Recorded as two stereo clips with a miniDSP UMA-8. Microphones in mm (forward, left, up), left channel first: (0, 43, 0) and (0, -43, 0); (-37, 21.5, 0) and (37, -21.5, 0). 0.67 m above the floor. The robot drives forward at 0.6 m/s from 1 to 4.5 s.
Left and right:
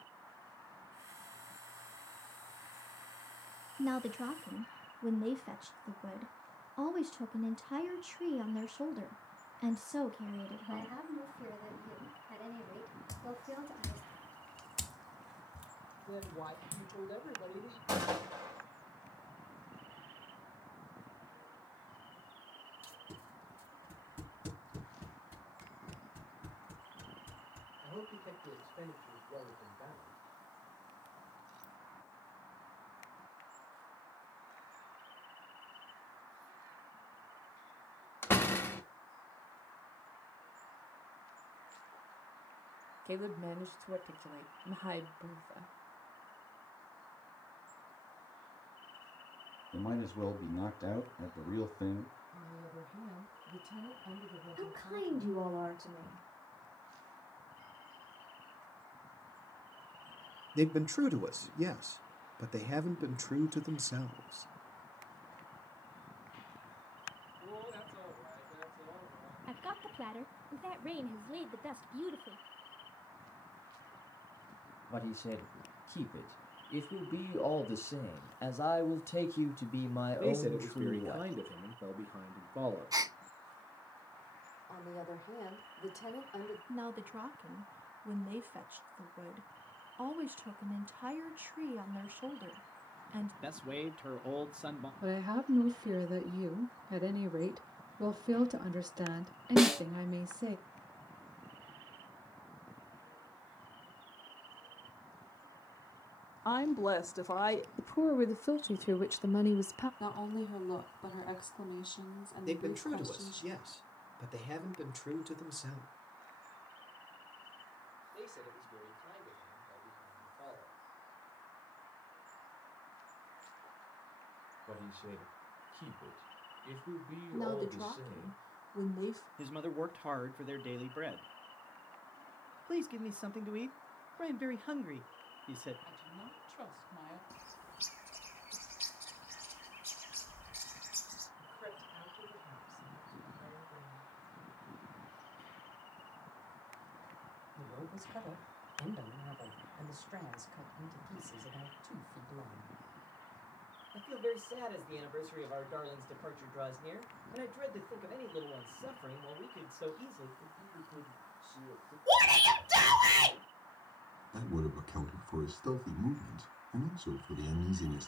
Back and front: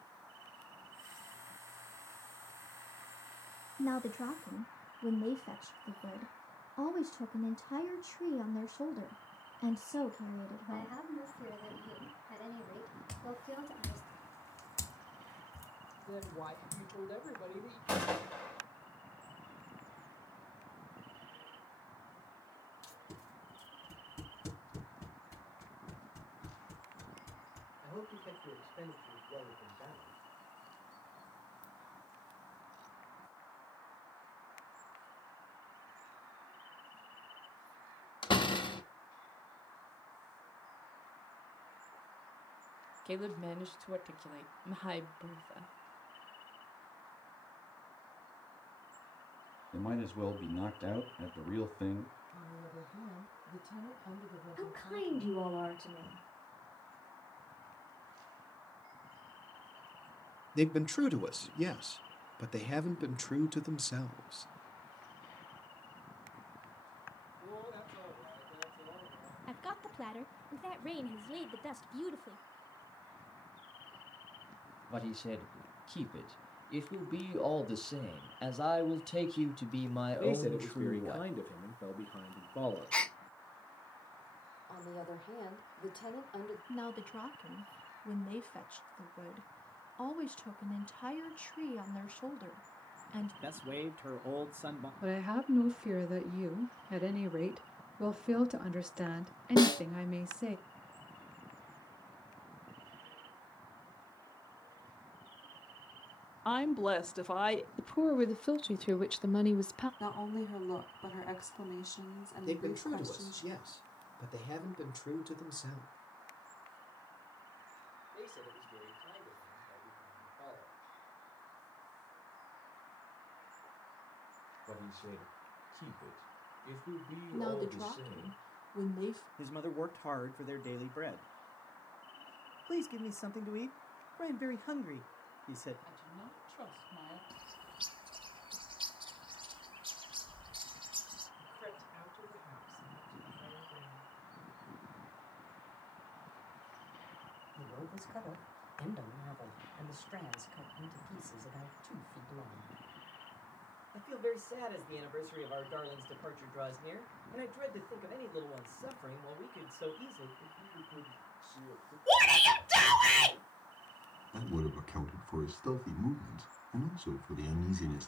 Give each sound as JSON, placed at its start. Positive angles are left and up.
{"t": 3.8, "sound": "a woman speaking", "azimuth_deg": -175, "distance_m": 0.7}
{"t": 10.7, "sound": "a woman speaking", "azimuth_deg": -160, "distance_m": 5.5}
{"t": 13.1, "sound": "footsteps", "azimuth_deg": 70, "distance_m": 0.8}
{"t": 16.0, "sound": "a woman speaking", "azimuth_deg": 120, "distance_m": 1.9}
{"t": 17.9, "sound": "a gunshot", "azimuth_deg": -135, "distance_m": 3.0}
{"t": 22.8, "sound": "tape being pulled", "azimuth_deg": -155, "distance_m": 5.0}
{"t": 27.8, "sound": "a man speaking", "azimuth_deg": -140, "distance_m": 3.5}
{"t": 31.6, "sound": "a ringtone", "azimuth_deg": 115, "distance_m": 1.9}
{"t": 38.2, "sound": "a door slam", "azimuth_deg": 150, "distance_m": 1.1}
{"t": 43.0, "sound": "a woman speaking", "azimuth_deg": -110, "distance_m": 1.0}
{"t": 49.7, "sound": "a man speaking", "azimuth_deg": 85, "distance_m": 1.2}
{"t": 52.3, "sound": "a woman speaking", "azimuth_deg": -175, "distance_m": 6.0}
{"t": 54.6, "sound": "a woman speaking", "azimuth_deg": -130, "distance_m": 2.0}
{"t": 60.5, "sound": "a man speaking", "azimuth_deg": -125, "distance_m": 0.7}
{"t": 67.4, "sound": "a woman speaking", "azimuth_deg": 180, "distance_m": 4.5}
{"t": 69.5, "sound": "a woman speaking", "azimuth_deg": -125, "distance_m": 0.5}
{"t": 74.9, "sound": "a man speaking", "azimuth_deg": 70, "distance_m": 1.0}
{"t": 80.2, "sound": "a man speaking", "azimuth_deg": -145, "distance_m": 0.8}
{"t": 82.9, "sound": "a gasp", "azimuth_deg": -135, "distance_m": 0.7}
{"t": 84.7, "sound": "a woman speaking", "azimuth_deg": 140, "distance_m": 2.0}
{"t": 86.7, "sound": "a woman speaking", "azimuth_deg": -145, "distance_m": 0.8}
{"t": 93.4, "sound": "a man speaking", "azimuth_deg": -30, "distance_m": 0.5}
{"t": 95.0, "sound": "a woman speaking", "azimuth_deg": -110, "distance_m": 1.3}
{"t": 99.6, "sound": "a snare drum", "azimuth_deg": -175, "distance_m": 1.2}
{"t": 106.5, "sound": "a woman speaking", "azimuth_deg": 70, "distance_m": 0.7}
{"t": 107.8, "sound": "a woman speaking", "azimuth_deg": 75, "distance_m": 0.5}
{"t": 110.0, "sound": "a woman speaking", "azimuth_deg": 105, "distance_m": 1.6}
{"t": 112.5, "sound": "a man speaking", "azimuth_deg": 180, "distance_m": 2.5}
{"t": 118.1, "sound": "a man speaking", "azimuth_deg": -175, "distance_m": 6.0}
{"t": 124.7, "sound": "a man speaking", "azimuth_deg": -160, "distance_m": 2.0}
{"t": 127.3, "sound": "a woman speaking", "azimuth_deg": 125, "distance_m": 1.5}
{"t": 129.4, "sound": "a man speaking", "azimuth_deg": -160, "distance_m": 0.9}
{"t": 135.8, "sound": "a woman speaking", "azimuth_deg": 180, "distance_m": 4.0}
{"t": 137.3, "sound": "a bird", "azimuth_deg": -25, "distance_m": 0.7}
{"t": 141.4, "sound": "a woman speaking", "azimuth_deg": -145, "distance_m": 5.5}
{"t": 147.6, "sound": "a man speaking", "azimuth_deg": -135, "distance_m": 3.5}
{"t": 153.9, "sound": "a man speaking", "azimuth_deg": -155, "distance_m": 2.5}
{"t": 160.4, "sound": "a man speaking", "azimuth_deg": 175, "distance_m": 3.0}
{"t": 162.1, "sound": "a shout", "azimuth_deg": -130, "distance_m": 3.0}
{"t": 164.3, "sound": "a man speaking", "azimuth_deg": -105, "distance_m": 2.0}